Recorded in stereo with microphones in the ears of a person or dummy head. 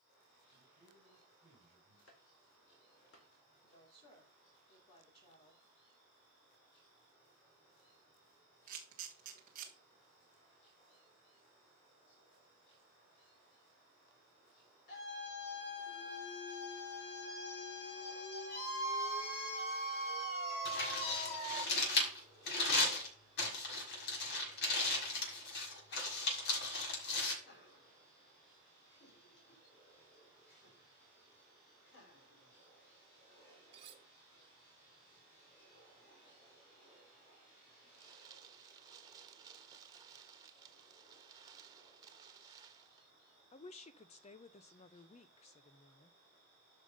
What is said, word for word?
Well, sure, you apply the chattel. I wish she could stay with us another week, said Amira.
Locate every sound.
0.5 s a man speaking: 45° right (ahead or behind), 5.5 m; by 2.0 s 40° right (ahead or behind), 6 m
2.1 s chopping: 90° left, 4.5 m
3.6 s a woman speaking: 40° left (ahead or behind), 3.5 m
8.7 s a camera shutter: 35° right (ahead or behind), 1.5 m
14.9 s a scream: 65° left (ahead or behind), 4.5 m
20.6 s crumpling: 75° left (ahead or behind), 6 m
27.4 s laughter: 70° left (ahead or behind), 4.5 m
33.7 s cutlery clinking: 25° right (ahead or behind), 1.2 m
37.9 s crumpling: 20° right (ahead or behind), 1.2 m
43.5 s a woman speaking: 35° left (ahead or behind), 0.7 m